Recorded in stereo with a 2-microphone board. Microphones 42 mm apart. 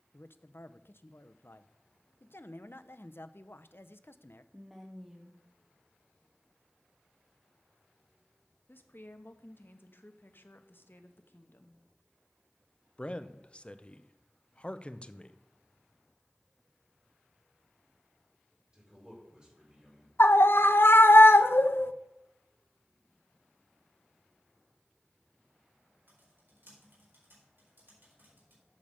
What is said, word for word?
To which the barber kitchen boy replied, "The gentleman will not let himself be washed as is customary." Menu. This preamble contains a true picture of the state of the kingdom. "Friend," said he, "hearken to me." "Take a look," whispered the young man.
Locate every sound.
0.1 s a man speaking: 65° left (ahead or behind), 0.6 m
4.5 s a woman speaking: 10° right (ahead or behind), 1.0 m
8.7 s a woman speaking: 60° left (ahead or behind), 1.0 m
13.0 s a man speaking: 25° left (ahead or behind), 0.6 m
18.7 s a man speaking: 15° right (ahead or behind), 5 m
20.2 s a scream: 60° left (ahead or behind), 0.7 m
26.1 s typing on a keyboard: 50° right (ahead or behind), 4.5 m